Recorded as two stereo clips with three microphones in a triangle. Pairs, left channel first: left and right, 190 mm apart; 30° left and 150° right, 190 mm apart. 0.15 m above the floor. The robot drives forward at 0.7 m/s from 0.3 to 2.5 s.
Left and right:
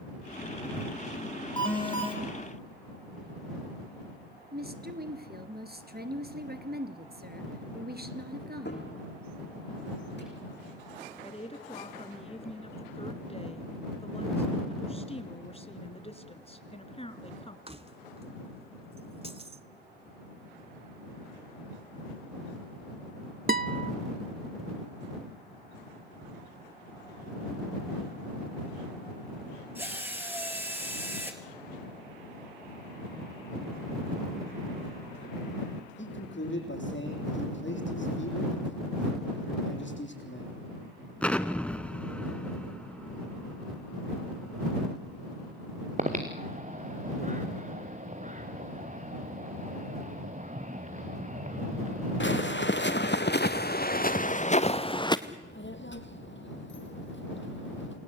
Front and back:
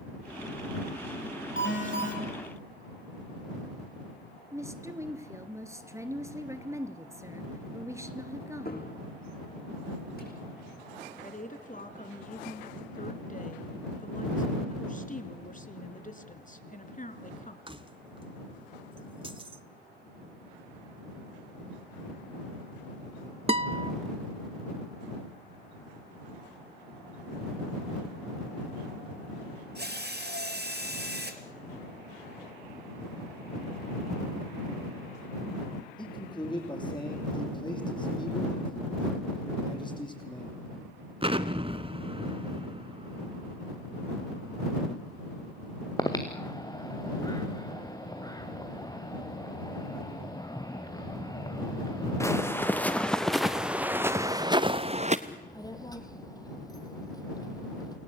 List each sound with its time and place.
1.6 s an alarm: 25° left, 8 m; by 2.1 s 30° left, 7.5 m
4.5 s a woman speaking: 75° right, 2.5 m
8.7 s a cupboard door: 65° left, 9.5 m
11.2 s a woman speaking: 45° left, 2 m
17.7 s keys jangling: 115° right, 0.9 m
23.5 s a guitar: 100° right, 0.7 m
29.8 s a drill: 170° right, 3.5 m
36.0 s a man speaking: 95° left, 6.5 m
41.2 s an explosion: 170° left, 1.4 m
46.0 s breathing: 40° right, 3 m
52.2 s footsteps: 105° left, 3 m; by 55.2 s 160° left, 1.9 m
55.3 s a child speaking: 100° left, 3 m